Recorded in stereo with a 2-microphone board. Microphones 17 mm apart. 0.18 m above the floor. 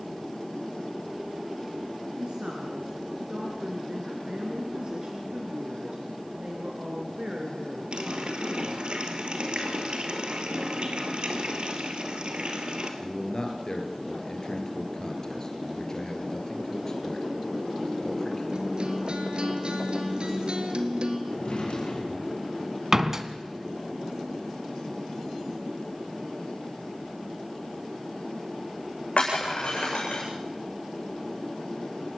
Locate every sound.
2.2 s a woman speaking: 60° right (ahead or behind), 3 m
7.9 s a running tap: 55° right (ahead or behind), 2.5 m
13.0 s a man speaking: 35° left (ahead or behind), 3 m
18.5 s a guitar: 55° right (ahead or behind), 2 m
21.3 s a drawer: 80° left, 4.5 m
22.9 s a door slam: 30° right (ahead or behind), 1.4 m
29.2 s breaking glass: 85° left, 8.5 m